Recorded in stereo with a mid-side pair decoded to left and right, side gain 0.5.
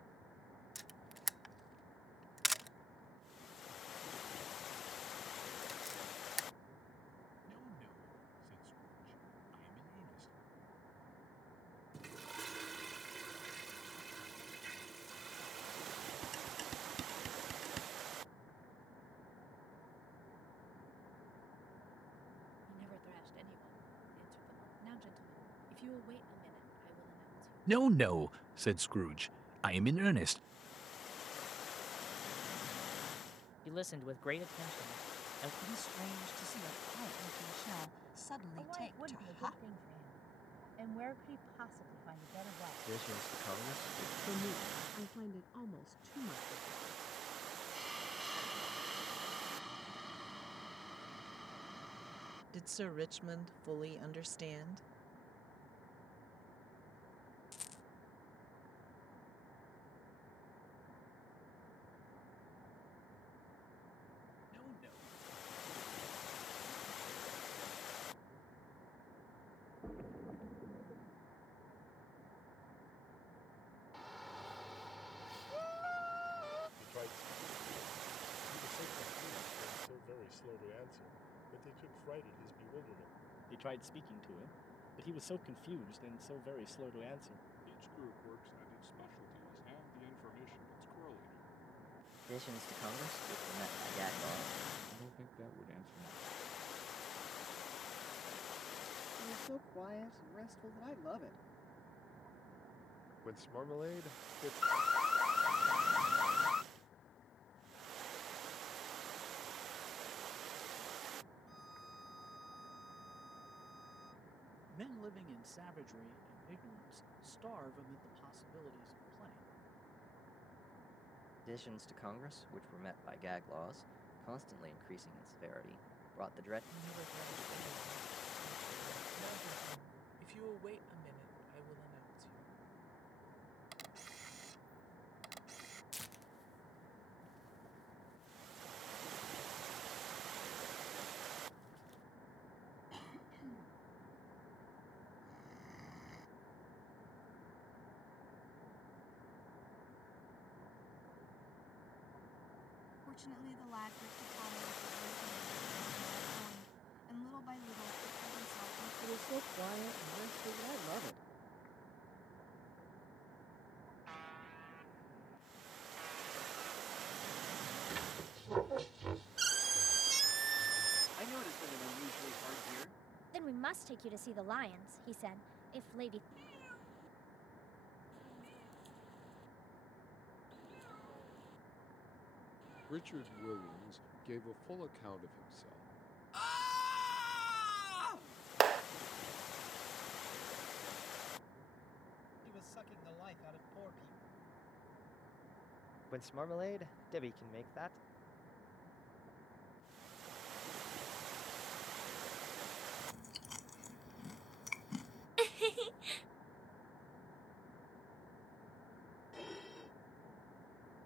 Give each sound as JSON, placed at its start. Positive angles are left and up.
{"t": 0.8, "sound": "a camera shutter", "azimuth_deg": 0}
{"t": 7.5, "sound": "a man speaking", "azimuth_deg": -40}
{"t": 11.9, "sound": "a toilet flushing", "azimuth_deg": -25}
{"t": 16.2, "sound": "dishes clattering", "azimuth_deg": -45}
{"t": 22.7, "sound": "a woman speaking", "azimuth_deg": -65}
{"t": 27.7, "sound": "a man speaking", "azimuth_deg": -20}
{"t": 33.6, "sound": "a man speaking", "azimuth_deg": 35}
{"t": 35.6, "sound": "a woman speaking", "azimuth_deg": 30}
{"t": 38.6, "sound": "a woman speaking", "azimuth_deg": -50}
{"t": 42.9, "sound": "a man speaking", "azimuth_deg": 40}
{"t": 44.2, "sound": "a woman speaking", "azimuth_deg": 10}
{"t": 47.7, "sound": "a hiss", "azimuth_deg": 0}
{"t": 52.5, "sound": "a woman speaking", "azimuth_deg": -50}
{"t": 57.5, "sound": "a rattle", "azimuth_deg": 40}
{"t": 64.5, "sound": "a man speaking", "azimuth_deg": 45}
{"t": 69.8, "sound": "a splash", "azimuth_deg": -5}
{"t": 73.9, "sound": "a shout", "azimuth_deg": 5}
{"t": 76.8, "sound": "a man speaking", "azimuth_deg": 55}
{"t": 83.5, "sound": "a man speaking", "azimuth_deg": 35}
{"t": 87.7, "sound": "a man speaking", "azimuth_deg": 70}
{"t": 92.3, "sound": "a man speaking", "azimuth_deg": -30}
{"t": 94.8, "sound": "a man speaking", "azimuth_deg": -20}
{"t": 99.2, "sound": "a man speaking", "azimuth_deg": 20}
{"t": 103.2, "sound": "a man speaking", "azimuth_deg": 30}
{"t": 104.6, "sound": "an alarm", "azimuth_deg": 35}
{"t": 111.5, "sound": "a violin", "azimuth_deg": -5}
{"t": 114.7, "sound": "a man speaking", "azimuth_deg": -25}
{"t": 121.5, "sound": "a man speaking", "azimuth_deg": 5}
{"t": 126.7, "sound": "a woman speaking", "azimuth_deg": -65}
{"t": 133.7, "sound": "a camera shutter", "azimuth_deg": -35}
{"t": 135.9, "sound": "tearing paper", "azimuth_deg": 5}
{"t": 142.9, "sound": "a cough", "azimuth_deg": -5}
{"t": 153.1, "sound": "a woman speaking", "azimuth_deg": 30}
{"t": 159.0, "sound": "a man speaking", "azimuth_deg": -55}
{"t": 164.1, "sound": "a buzzer", "azimuth_deg": -30}
{"t": 167.9, "sound": "a squeak", "azimuth_deg": -35}
{"t": 171.2, "sound": "a man speaking", "azimuth_deg": 5}
{"t": 173.3, "sound": "a woman speaking", "azimuth_deg": -65}
{"t": 176.3, "sound": "a cat meowing", "azimuth_deg": -20}
{"t": 182.9, "sound": "a man speaking", "azimuth_deg": 25}
{"t": 186.3, "sound": "a scream", "azimuth_deg": 40}
{"t": 188.6, "sound": "a clap", "azimuth_deg": -45}
{"t": 192.4, "sound": "a man speaking", "azimuth_deg": 50}
{"t": 196.1, "sound": "a man speaking", "azimuth_deg": 25}
{"t": 203.0, "sound": "chewing", "azimuth_deg": 25}
{"t": 205.4, "sound": "a giggle", "azimuth_deg": -15}
{"t": 209.3, "sound": "dishes clattering", "azimuth_deg": 15}